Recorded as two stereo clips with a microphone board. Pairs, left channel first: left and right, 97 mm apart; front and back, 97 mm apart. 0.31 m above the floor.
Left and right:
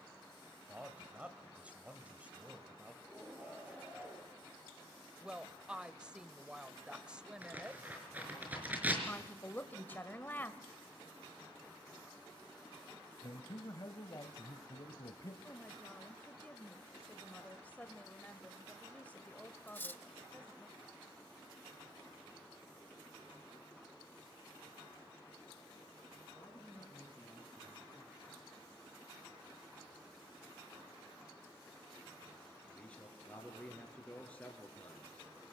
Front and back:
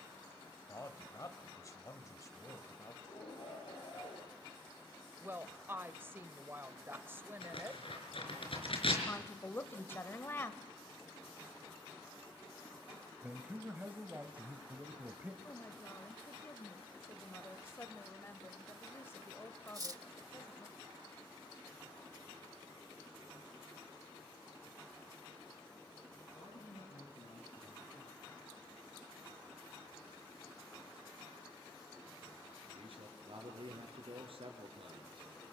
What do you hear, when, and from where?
0.7 s a man speaking: 25° right, 1.8 m
3.0 s a shout: 20° right, 8 m
5.2 s a woman speaking: 155° right, 0.9 m
7.4 s tearing paper: 15° right, 5 m
9.0 s a woman speaking: 40° left, 1.2 m
13.2 s a man speaking: 110° left, 1.2 m
15.4 s a woman speaking: 35° left, 1.0 m
19.7 s cutlery clinking: 150° left, 0.7 m
26.4 s a man speaking: 5° left, 5 m
32.7 s a man speaking: 165° left, 4.5 m